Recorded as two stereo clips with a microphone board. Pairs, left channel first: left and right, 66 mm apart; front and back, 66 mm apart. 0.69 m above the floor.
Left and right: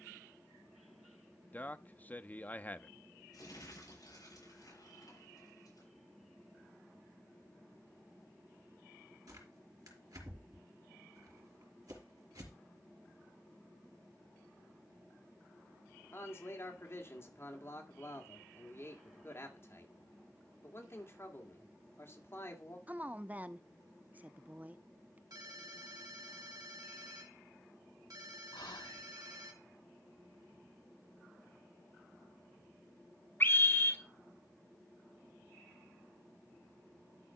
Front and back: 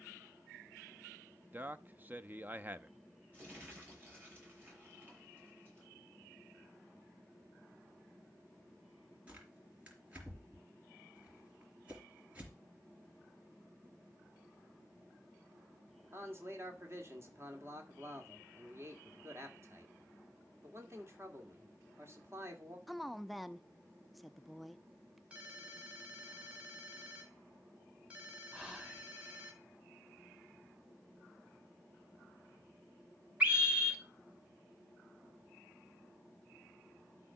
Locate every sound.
1.5 s a man speaking: 140° left, 0.5 m
3.3 s crumpling: 120° left, 7.5 m
9.3 s tearing paper: 110° right, 3.5 m
16.1 s a man speaking: 135° left, 2.5 m
22.9 s a woman speaking: 90° right, 0.5 m
25.3 s a ringtone: 110° right, 2.5 m
28.5 s whispering: 100° left, 2.5 m
33.4 s a scream: 120° left, 1.1 m